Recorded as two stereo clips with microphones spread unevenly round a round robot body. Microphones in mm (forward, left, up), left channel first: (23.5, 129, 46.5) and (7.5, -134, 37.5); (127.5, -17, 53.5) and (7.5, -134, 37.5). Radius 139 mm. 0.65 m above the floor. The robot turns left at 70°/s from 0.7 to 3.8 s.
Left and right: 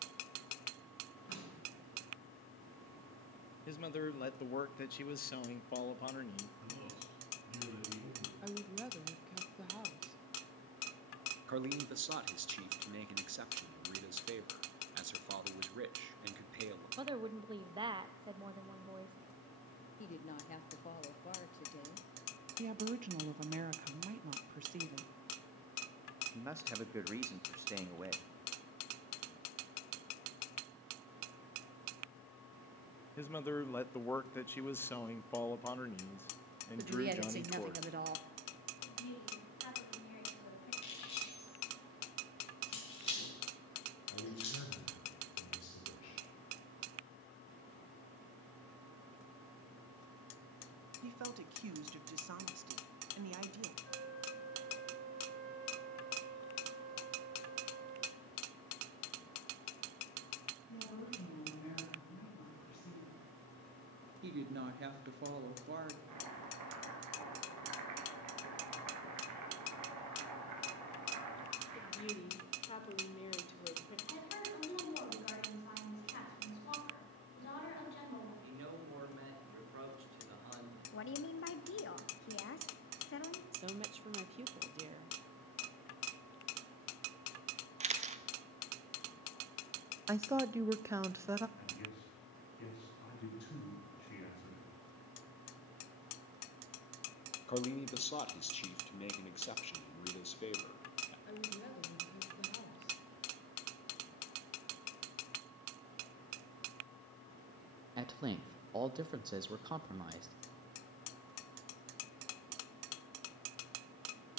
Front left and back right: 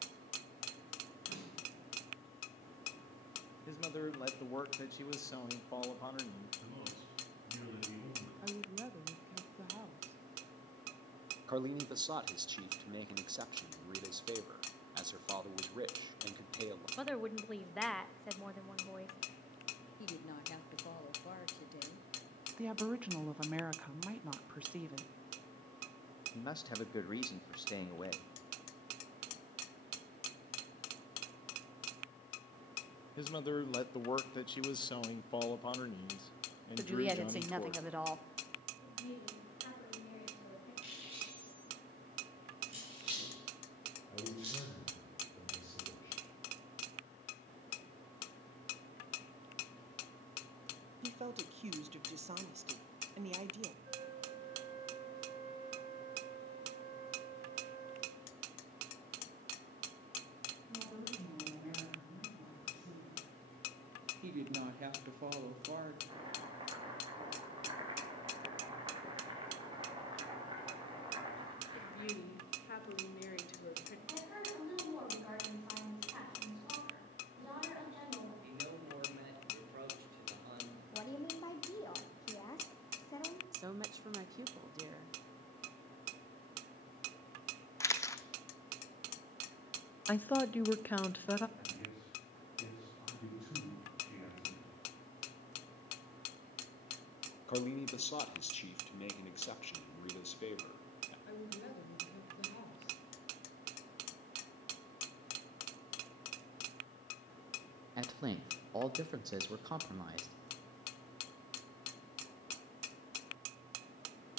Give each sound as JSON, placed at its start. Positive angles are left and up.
{"t": 1.3, "sound": "a snare drum", "azimuth_deg": 65, "distance_m": 10.0}
{"t": 3.7, "sound": "a man speaking", "azimuth_deg": 120, "distance_m": 0.6}
{"t": 6.6, "sound": "a man speaking", "azimuth_deg": -70, "distance_m": 7.5}
{"t": 8.4, "sound": "a woman speaking", "azimuth_deg": -175, "distance_m": 0.9}
{"t": 11.5, "sound": "a man speaking", "azimuth_deg": -85, "distance_m": 0.8}
{"t": 17.0, "sound": "a woman speaking", "azimuth_deg": -55, "distance_m": 0.9}
{"t": 20.0, "sound": "a woman speaking", "azimuth_deg": 35, "distance_m": 0.9}
{"t": 22.6, "sound": "a woman speaking", "azimuth_deg": -65, "distance_m": 0.5}
{"t": 26.3, "sound": "a man speaking", "azimuth_deg": -20, "distance_m": 0.7}
{"t": 33.2, "sound": "a man speaking", "azimuth_deg": 10, "distance_m": 0.5}
{"t": 36.8, "sound": "a woman speaking", "azimuth_deg": -65, "distance_m": 1.0}
{"t": 38.8, "sound": "a woman speaking", "azimuth_deg": 100, "distance_m": 5.0}
{"t": 40.8, "sound": "keys jangling", "azimuth_deg": 155, "distance_m": 6.5}
{"t": 44.1, "sound": "a man speaking", "azimuth_deg": 120, "distance_m": 3.0}
{"t": 51.0, "sound": "a woman speaking", "azimuth_deg": -95, "distance_m": 0.9}
{"t": 53.8, "sound": "a flute", "azimuth_deg": -140, "distance_m": 7.5}
{"t": 60.7, "sound": "a woman speaking", "azimuth_deg": 140, "distance_m": 4.0}
{"t": 64.2, "sound": "a woman speaking", "azimuth_deg": -130, "distance_m": 1.5}
{"t": 66.1, "sound": "chopping", "azimuth_deg": -75, "distance_m": 4.5}
{"t": 71.8, "sound": "a woman speaking", "azimuth_deg": 20, "distance_m": 1.9}
{"t": 74.1, "sound": "a woman speaking", "azimuth_deg": 140, "distance_m": 7.0}
{"t": 78.4, "sound": "a man speaking", "azimuth_deg": -130, "distance_m": 3.0}
{"t": 80.9, "sound": "a woman speaking", "azimuth_deg": 115, "distance_m": 1.3}
{"t": 83.5, "sound": "a woman speaking", "azimuth_deg": -120, "distance_m": 0.5}
{"t": 87.8, "sound": "a camera shutter", "azimuth_deg": -30, "distance_m": 1.1}
{"t": 90.1, "sound": "a woman speaking", "azimuth_deg": -35, "distance_m": 0.5}
{"t": 91.6, "sound": "a man speaking", "azimuth_deg": 140, "distance_m": 6.0}
{"t": 97.5, "sound": "a man speaking", "azimuth_deg": 35, "distance_m": 1.1}
{"t": 101.3, "sound": "a woman speaking", "azimuth_deg": 35, "distance_m": 2.5}
{"t": 108.0, "sound": "a man speaking", "azimuth_deg": -145, "distance_m": 0.6}